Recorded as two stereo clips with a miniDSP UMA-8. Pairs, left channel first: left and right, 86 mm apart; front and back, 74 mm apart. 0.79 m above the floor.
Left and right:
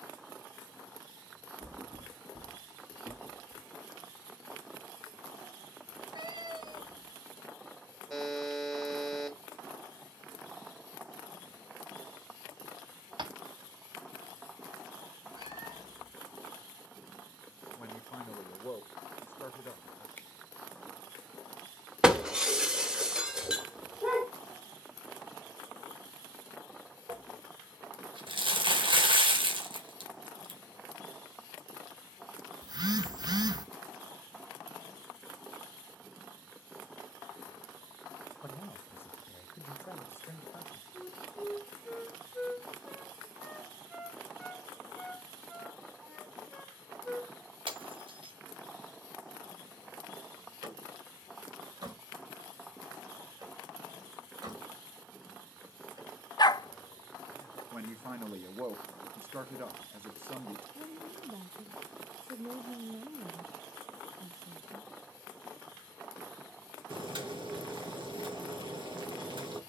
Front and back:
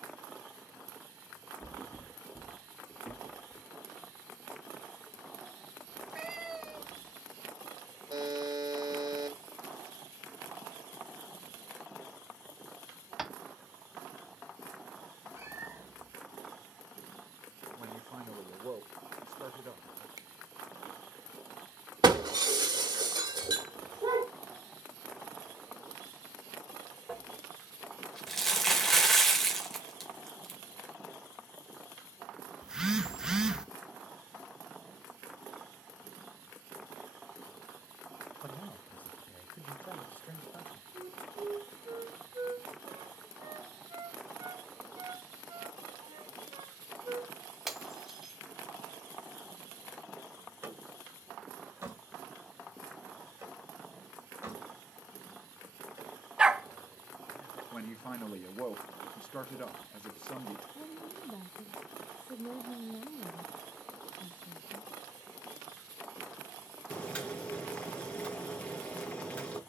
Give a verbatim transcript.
When you finally awoke, you started up. When he finally awoke, he started up as if somebody... What do you mean about it? It made me younger.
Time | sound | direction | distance
1.6 | a thud | 60° right | 2.5 m
5.9 | a cat meowing | 100° right | 1.2 m
8.1 | a buzzer | 175° left | 1.7 m
13.2 | tapping | 95° right | 1.1 m
15.3 | a cat meowing | 130° right | 5 m
17.8 | a man speaking | 145° left | 0.7 m
20.2 | a finger snap | 160° left | 0.7 m
22.0 | breaking glass | 170° right | 1.5 m
27.1 | crumpling | 85° right | 2.5 m
32.6 | a phone buzzing | 100° right | 0.7 m
38.4 | a man speaking | 50° left | 0.8 m
40.9 | a flute | straight behind | 0.9 m
47.7 | breaking glass | 95° right | 2.5 m
50.4 | a door slam | 130° right | 2.5 m
56.4 | a dog barking | 105° left | 0.5 m
57.7 | a man speaking | 60° right | 0.9 m
60.8 | a woman speaking | 60° right | 0.5 m
66.9 | boiling | 75° right | 3 m